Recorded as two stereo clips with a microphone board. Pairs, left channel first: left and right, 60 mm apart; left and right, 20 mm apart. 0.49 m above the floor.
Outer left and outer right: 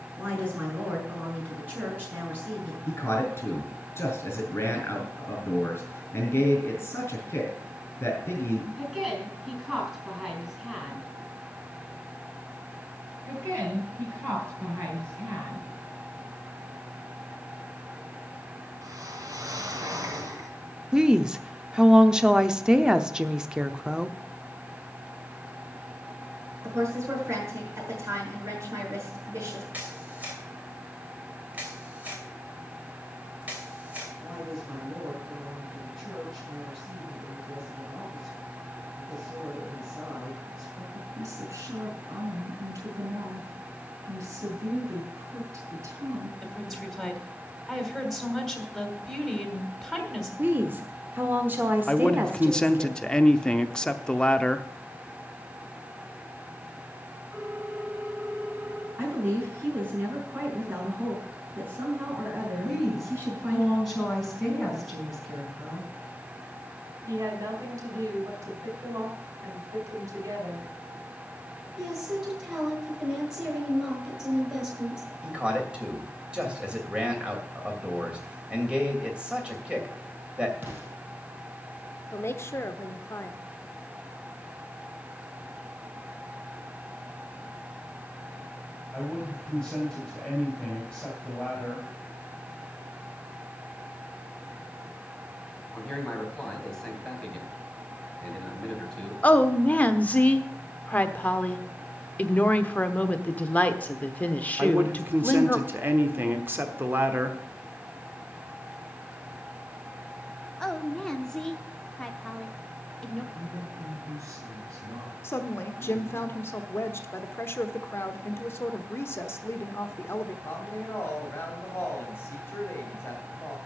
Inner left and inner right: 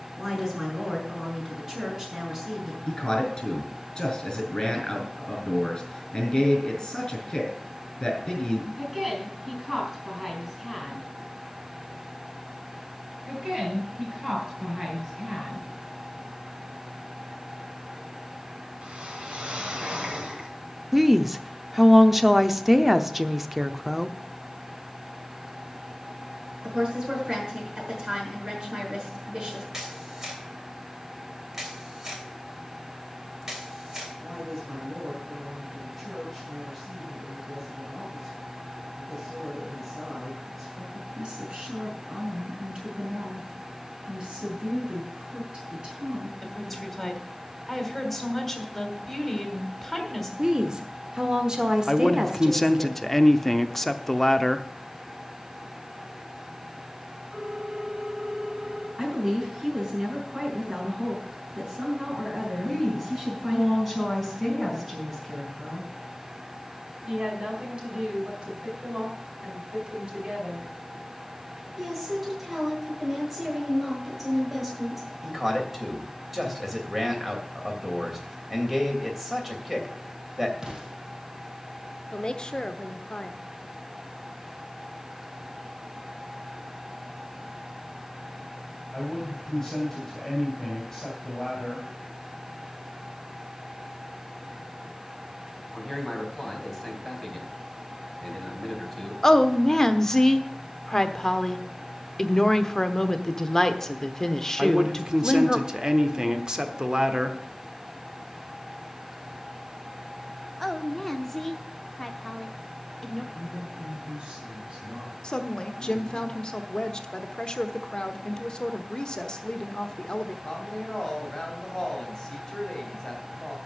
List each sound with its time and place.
0.2 s a woman speaking: 30° right (ahead or behind), 6 m
2.9 s a man speaking: 40° left (ahead or behind), 4 m
8.8 s a woman speaking: 10° right (ahead or behind), 6 m
13.3 s a woman speaking: 45° right (ahead or behind), 7.5 m
18.8 s a whoosh: 65° right (ahead or behind), 2.5 m
20.9 s a woman speaking: 15° right (ahead or behind), 0.7 m
26.6 s a woman speaking: 45° right (ahead or behind), 6 m
29.7 s a camera shutter: 25° right (ahead or behind), 3 m
34.2 s a woman speaking: 10° right (ahead or behind), 4.5 m
40.9 s a woman speaking: 55° right (ahead or behind), 5.5 m
46.4 s a woman speaking: centre (ahead or behind), 2.5 m
50.4 s a woman speaking: 35° right (ahead or behind), 1.3 m
51.9 s a man speaking: 15° left (ahead or behind), 0.7 m
57.3 s a ringtone: 30° right (ahead or behind), 4 m
59.0 s a woman speaking: 35° right (ahead or behind), 6 m
62.6 s a woman speaking: 5° left (ahead or behind), 4.5 m
67.0 s a woman speaking: 55° right (ahead or behind), 5 m
71.8 s a woman speaking: 15° right (ahead or behind), 6 m
75.2 s a man speaking: 15° right (ahead or behind), 3 m
80.6 s an explosion: 30° right (ahead or behind), 3 m
82.1 s a woman speaking: 45° left (ahead or behind), 0.9 m
88.9 s a man speaking: 10° left (ahead or behind), 2.5 m
95.7 s a man speaking: 10° left (ahead or behind), 3 m
99.2 s a woman speaking: 25° left (ahead or behind), 1.0 m
104.6 s a man speaking: 35° right (ahead or behind), 1.2 m
110.6 s a woman speaking: 10° left (ahead or behind), 0.9 m
113.3 s a man speaking: 50° right (ahead or behind), 4.5 m
115.2 s a woman speaking: 40° left (ahead or behind), 1.0 m
120.4 s a woman speaking: 35° left (ahead or behind), 2.5 m